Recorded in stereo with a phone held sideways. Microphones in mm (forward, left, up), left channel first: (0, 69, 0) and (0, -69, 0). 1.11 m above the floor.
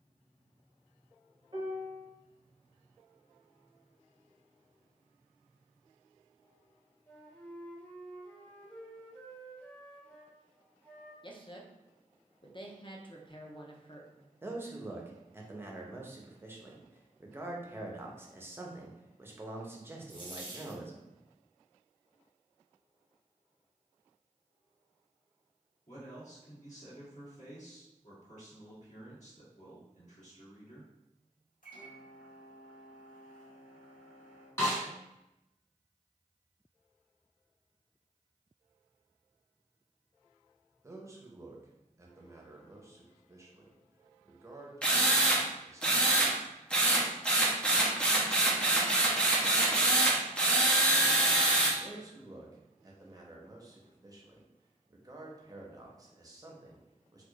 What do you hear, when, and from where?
1.5 s a piano: 35° right (ahead or behind), 0.9 m
7.1 s a flute: 10° left (ahead or behind), 0.8 m
11.2 s a man speaking: 35° left (ahead or behind), 0.5 m
14.4 s a man speaking: 15° right (ahead or behind), 0.5 m
20.1 s a dropped coin: 40° left (ahead or behind), 1.3 m
25.9 s a man speaking: 55° left (ahead or behind), 1.6 m
31.6 s a microwave: 80° left, 1.5 m
34.6 s a snare drum: 20° left (ahead or behind), 1.6 m
40.8 s a man speaking: 20° right (ahead or behind), 0.6 m
44.8 s a drill: 5° left (ahead or behind), 0.7 m
51.8 s a man speaking: 25° right (ahead or behind), 0.7 m